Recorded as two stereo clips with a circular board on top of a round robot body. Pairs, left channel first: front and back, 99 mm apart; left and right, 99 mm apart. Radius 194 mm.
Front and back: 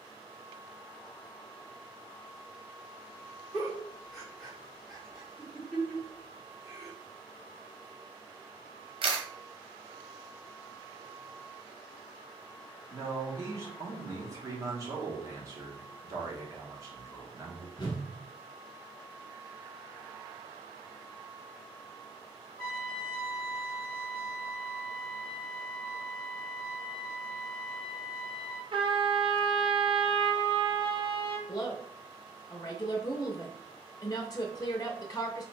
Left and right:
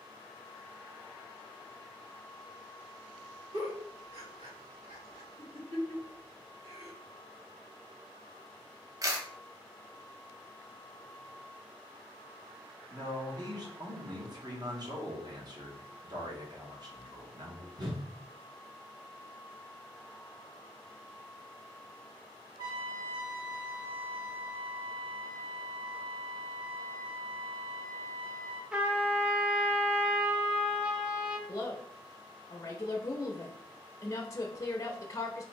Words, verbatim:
No, he's only three months old, answered Daria Alexandrovna. Hello. A regular boomlevin, enough to have cleared out the carcass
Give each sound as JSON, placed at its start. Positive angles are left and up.
{"t": 3.5, "sound": "a giggle", "azimuth_deg": -90, "distance_m": 2.0}
{"t": 9.0, "sound": "a camera shutter", "azimuth_deg": -145, "distance_m": 0.7}
{"t": 12.9, "sound": "a man speaking", "azimuth_deg": -130, "distance_m": 1.5}
{"t": 17.8, "sound": "a whoosh", "azimuth_deg": -45, "distance_m": 1.0}
{"t": 22.6, "sound": "a trumpet", "azimuth_deg": -80, "distance_m": 1.7}
{"t": 28.7, "sound": "a trumpet", "azimuth_deg": -165, "distance_m": 0.8}
{"t": 31.5, "sound": "a woman speaking", "azimuth_deg": 40, "distance_m": 0.8}